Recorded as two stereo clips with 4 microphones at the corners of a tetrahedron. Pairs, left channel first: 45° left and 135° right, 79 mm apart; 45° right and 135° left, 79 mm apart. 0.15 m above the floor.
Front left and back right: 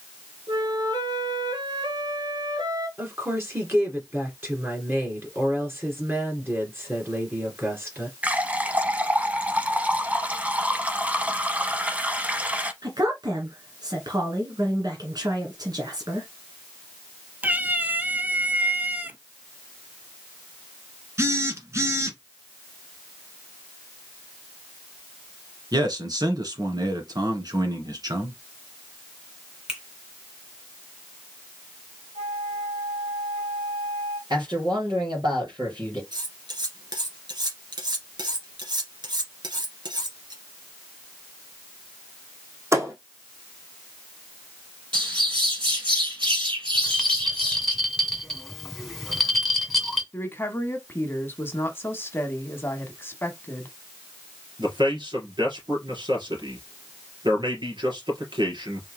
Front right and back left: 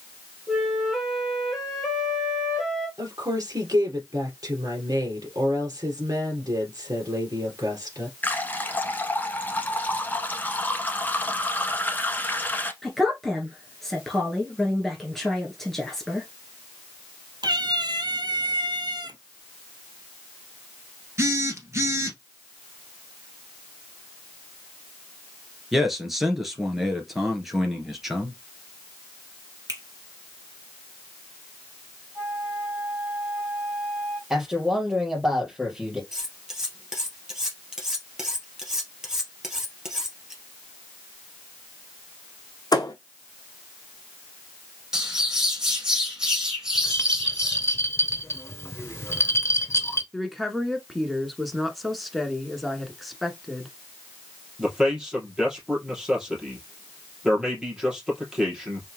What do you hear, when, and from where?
0.5 s a flute: 140° right, 1.9 m
3.0 s a woman speaking: 170° left, 2.5 m
8.2 s a running tap: 80° right, 0.8 m
12.8 s a woman speaking: 130° right, 1.6 m
17.4 s a cat meowing: 155° left, 0.8 m
21.2 s a phone buzzing: straight behind, 1.4 m
25.7 s a man speaking: 140° right, 1.9 m
29.7 s a finger snap: 150° left, 1.9 m
32.1 s a flute: 145° right, 3.5 m
34.3 s a man speaking: 145° right, 4 m
36.1 s cutlery clinking: 145° right, 1.9 m
42.7 s a thud: 80° right, 1.4 m
44.9 s a bird: 145° right, 4 m
46.8 s a rattle: 45° right, 1.5 m
50.1 s a woman speaking: 40° left, 1.1 m
54.6 s a man speaking: 145° right, 3 m